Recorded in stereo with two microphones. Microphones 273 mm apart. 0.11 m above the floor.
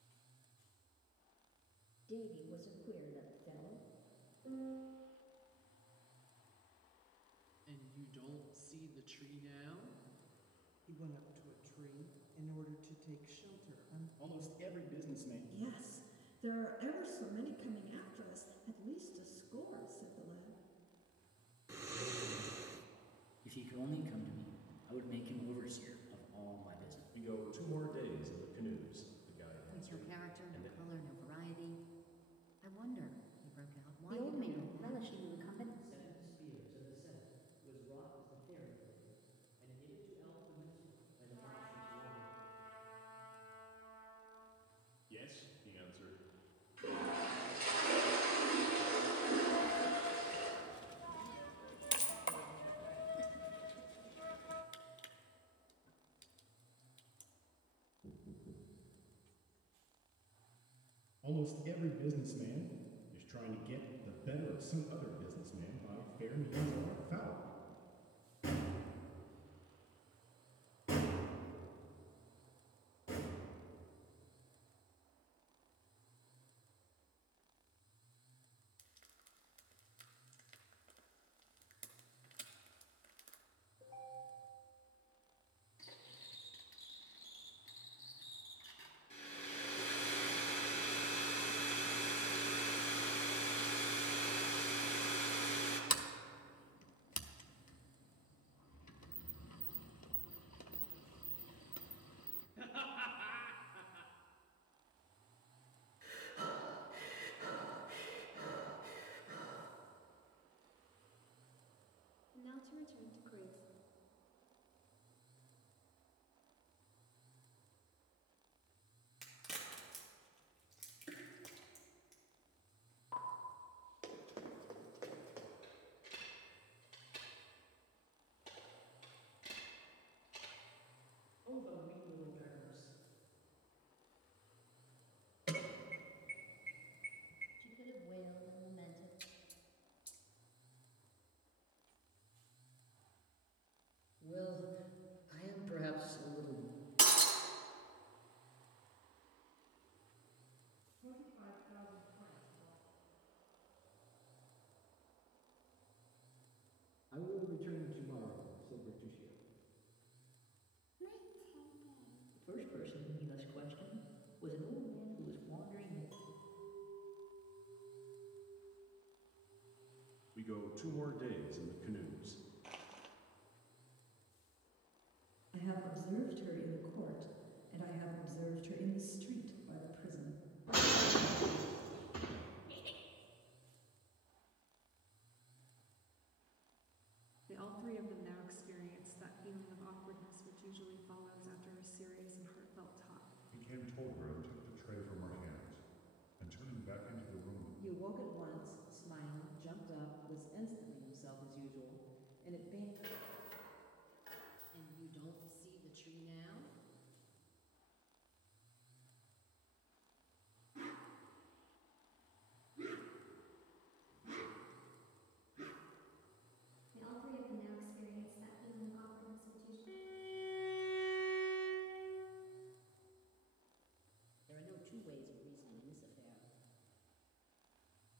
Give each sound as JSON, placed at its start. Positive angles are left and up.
{"t": 2.1, "sound": "a woman speaking", "side_deg": 20, "distance_m": 2.5}
{"t": 4.4, "sound": "a piano", "side_deg": -40, "distance_m": 3.0}
{"t": 7.7, "sound": "a woman speaking", "side_deg": -5, "distance_m": 1.2}
{"t": 10.9, "sound": "a woman speaking", "side_deg": -30, "distance_m": 1.6}
{"t": 14.2, "sound": "a man speaking", "side_deg": 35, "distance_m": 1.7}
{"t": 15.5, "sound": "a woman speaking", "side_deg": -25, "distance_m": 1.7}
{"t": 21.7, "sound": "snoring", "side_deg": -10, "distance_m": 0.5}
{"t": 23.4, "sound": "a man speaking", "side_deg": 30, "distance_m": 1.3}
{"t": 27.1, "sound": "a man speaking", "side_deg": 55, "distance_m": 2.5}
{"t": 29.7, "sound": "a woman speaking", "side_deg": 10, "distance_m": 1.1}
{"t": 34.1, "sound": "a woman speaking", "side_deg": 50, "distance_m": 2.5}
{"t": 35.8, "sound": "a man speaking", "side_deg": 0, "distance_m": 3.0}
{"t": 41.3, "sound": "a trumpet", "side_deg": -10, "distance_m": 3.5}
{"t": 45.1, "sound": "a man speaking", "side_deg": 15, "distance_m": 2.5}
{"t": 46.8, "sound": "a toilet flushing", "side_deg": -35, "distance_m": 3.5}
{"t": 49.5, "sound": "a dropped coin", "side_deg": 45, "distance_m": 0.6}
{"t": 54.7, "sound": "crushing", "side_deg": 25, "distance_m": 0.6}
{"t": 58.0, "sound": "knocking", "side_deg": 15, "distance_m": 1.6}
{"t": 61.2, "sound": "a man speaking", "side_deg": -30, "distance_m": 1.3}
{"t": 66.5, "sound": "knocking", "side_deg": 50, "distance_m": 1.9}
{"t": 78.8, "sound": "frying", "side_deg": -30, "distance_m": 0.9}
{"t": 83.8, "sound": "a ringtone", "side_deg": -15, "distance_m": 4.5}
{"t": 85.8, "sound": "cutlery clinking", "side_deg": 50, "distance_m": 1.4}
{"t": 89.1, "sound": "a hair dryer", "side_deg": 25, "distance_m": 1.6}
{"t": 95.9, "sound": "a sliding door", "side_deg": 70, "distance_m": 0.6}
{"t": 102.6, "sound": "laughter", "side_deg": -5, "distance_m": 2.0}
{"t": 106.0, "sound": "breathing", "side_deg": -35, "distance_m": 1.4}
{"t": 112.3, "sound": "a woman speaking", "side_deg": 20, "distance_m": 1.2}
{"t": 119.2, "sound": "a crack", "side_deg": 0, "distance_m": 2.5}
{"t": 124.0, "sound": "running footsteps", "side_deg": -30, "distance_m": 1.9}
{"t": 125.6, "sound": "a dropped coin", "side_deg": 25, "distance_m": 4.0}
{"t": 131.4, "sound": "a woman speaking", "side_deg": -45, "distance_m": 3.5}
{"t": 135.5, "sound": "an alarm", "side_deg": -40, "distance_m": 1.6}
{"t": 137.6, "sound": "a woman speaking", "side_deg": 55, "distance_m": 2.5}
{"t": 139.2, "sound": "a splash", "side_deg": 40, "distance_m": 1.0}
{"t": 144.2, "sound": "a man speaking", "side_deg": 35, "distance_m": 1.8}
{"t": 147.0, "sound": "breaking glass", "side_deg": -60, "distance_m": 1.4}
{"t": 151.0, "sound": "a woman speaking", "side_deg": -60, "distance_m": 3.0}
{"t": 157.1, "sound": "a man speaking", "side_deg": 15, "distance_m": 1.4}
{"t": 161.0, "sound": "a child speaking", "side_deg": 60, "distance_m": 1.2}
{"t": 162.3, "sound": "a man speaking", "side_deg": 60, "distance_m": 3.0}
{"t": 166.1, "sound": "a clink", "side_deg": 50, "distance_m": 2.5}
{"t": 170.3, "sound": "a man speaking", "side_deg": 10, "distance_m": 1.6}
{"t": 172.6, "sound": "crushing", "side_deg": -5, "distance_m": 0.9}
{"t": 175.5, "sound": "a woman speaking", "side_deg": -55, "distance_m": 3.0}
{"t": 180.7, "sound": "breaking glass", "side_deg": 70, "distance_m": 1.7}
{"t": 182.7, "sound": "laughter", "side_deg": 40, "distance_m": 1.8}
{"t": 187.5, "sound": "a woman speaking", "side_deg": -5, "distance_m": 1.1}
{"t": 193.5, "sound": "a man speaking", "side_deg": 50, "distance_m": 2.5}
{"t": 197.8, "sound": "a woman speaking", "side_deg": 35, "distance_m": 1.5}
{"t": 202.9, "sound": "a rattle", "side_deg": 50, "distance_m": 2.5}
{"t": 204.7, "sound": "a woman speaking", "side_deg": 10, "distance_m": 1.7}
{"t": 210.8, "sound": "a whoosh", "side_deg": -25, "distance_m": 0.9}
{"t": 216.9, "sound": "a woman speaking", "side_deg": -55, "distance_m": 4.0}
{"t": 219.9, "sound": "a violin", "side_deg": 45, "distance_m": 1.1}
{"t": 224.5, "sound": "a woman speaking", "side_deg": 10, "distance_m": 2.0}